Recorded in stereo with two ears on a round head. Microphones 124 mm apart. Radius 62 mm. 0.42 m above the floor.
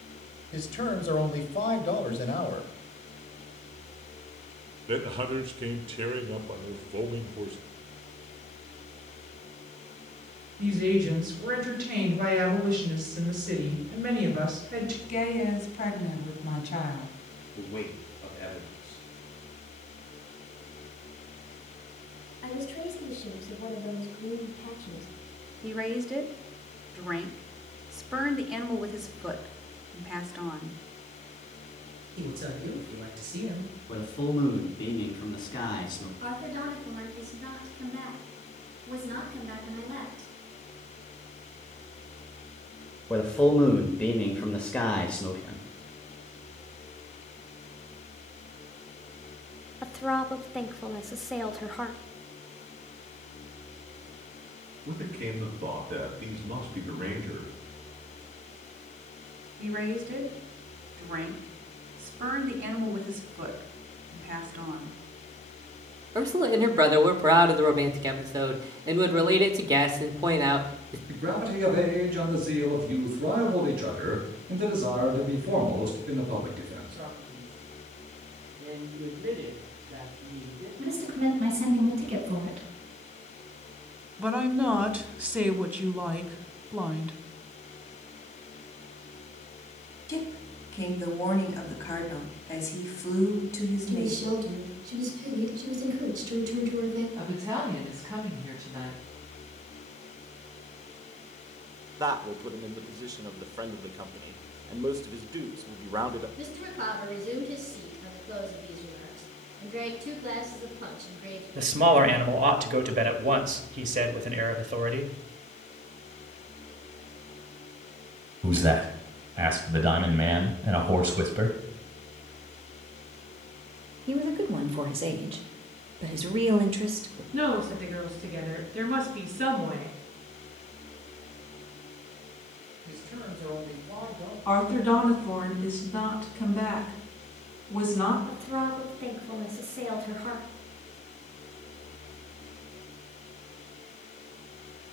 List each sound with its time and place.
0.5 s a man speaking: 45° left (ahead or behind), 2 m
4.9 s a man speaking: 40° right (ahead or behind), 1.0 m
10.6 s a woman speaking: 70° right (ahead or behind), 6 m
15.1 s a woman speaking: 55° left (ahead or behind), 3 m
17.6 s a man speaking: 25° left (ahead or behind), 6.5 m
22.4 s a woman speaking: 60° left (ahead or behind), 2.5 m
25.6 s a woman speaking: 5° right (ahead or behind), 1.2 m
32.2 s a man speaking: 70° right (ahead or behind), 6 m
33.9 s a man speaking: 30° left (ahead or behind), 3.5 m
36.2 s a woman speaking: 55° right (ahead or behind), 5 m
43.1 s a man speaking: 10° left (ahead or behind), 1.2 m
49.8 s a woman speaking: centre (ahead or behind), 0.8 m
54.9 s a man speaking: 70° right (ahead or behind), 5 m
59.6 s a woman speaking: 65° right (ahead or behind), 2.5 m
66.2 s a man speaking: 30° right (ahead or behind), 1.2 m
71.1 s a man speaking: 75° right (ahead or behind), 5 m
77.0 s a man speaking: 80° right, 6.5 m
80.8 s a woman speaking: 50° right (ahead or behind), 4.5 m
84.2 s a woman speaking: 10° right (ahead or behind), 1.1 m
90.1 s a woman speaking: 20° left (ahead or behind), 3 m
93.9 s a woman speaking: 65° right (ahead or behind), 4 m
97.2 s a woman speaking: 25° right (ahead or behind), 3 m
102.0 s a man speaking: 25° right (ahead or behind), 0.8 m
106.4 s a woman speaking: 60° right (ahead or behind), 4.5 m
111.5 s a man speaking: 60° right (ahead or behind), 1.4 m
118.4 s a man speaking: 35° right (ahead or behind), 1.5 m
124.1 s a woman speaking: 40° right (ahead or behind), 1.1 m
127.3 s a woman speaking: 60° right (ahead or behind), 4 m
132.8 s a man speaking: 70° right (ahead or behind), 5.5 m
134.4 s a woman speaking: 15° left (ahead or behind), 4.5 m
138.3 s a woman speaking: 45° right (ahead or behind), 4 m